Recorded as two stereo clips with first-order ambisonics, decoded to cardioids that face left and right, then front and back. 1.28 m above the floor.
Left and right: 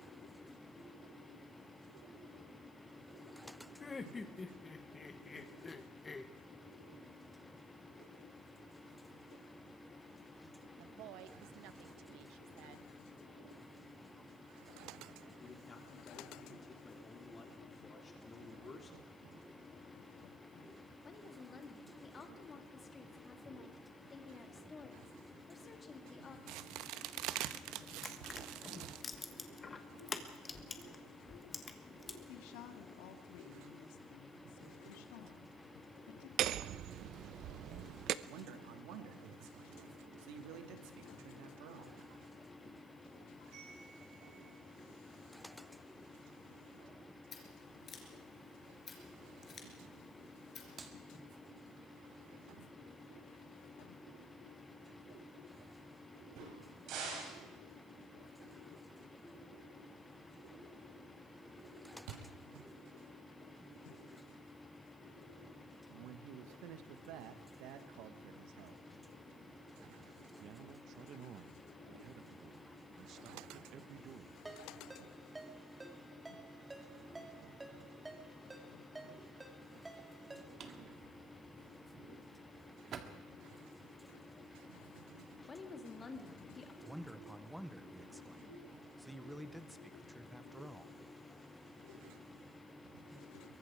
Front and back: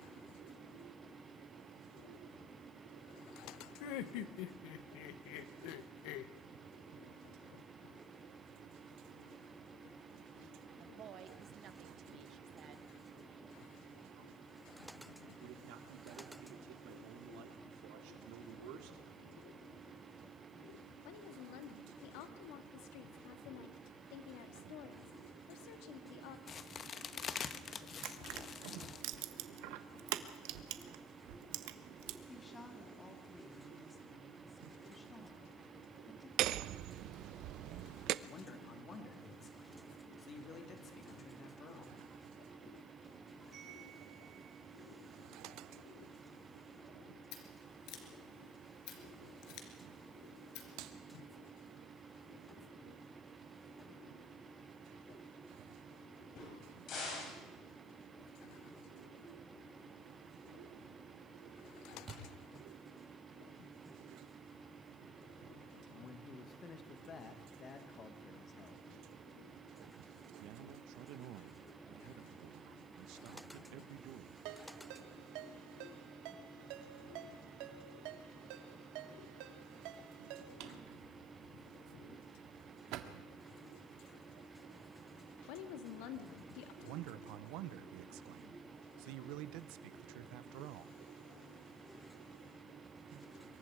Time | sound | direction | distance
3.8 | laughter | 15° left | 1.5 m
10.8 | a woman speaking | 125° right | 1.1 m
15.4 | a man speaking | 160° left | 3 m
21.1 | a woman speaking | 20° left | 2 m
26.5 | a crack | 60° right | 0.9 m
28.0 | crushing | 165° left | 1.4 m
32.3 | a woman speaking | 75° left | 2 m
36.4 | hammering | 140° right | 0.6 m
38.2 | a man speaking | 65° right | 2.5 m
43.5 | a chime | 125° right | 6.5 m
47.3 | scissors | 25° left | 3.5 m
50.8 | a clap | 160° right | 1.8 m
56.4 | a crack | 45° right | 9 m
62.1 | a thud | 110° right | 6 m
65.9 | a man speaking | 65° right | 1.6 m
70.4 | a man speaking | 145° right | 1.0 m
74.5 | a ringtone | 170° right | 1.9 m
80.6 | a drawer | 150° right | 1.7 m
85.5 | a woman speaking | 20° left | 2 m
86.8 | a man speaking | straight behind | 1.1 m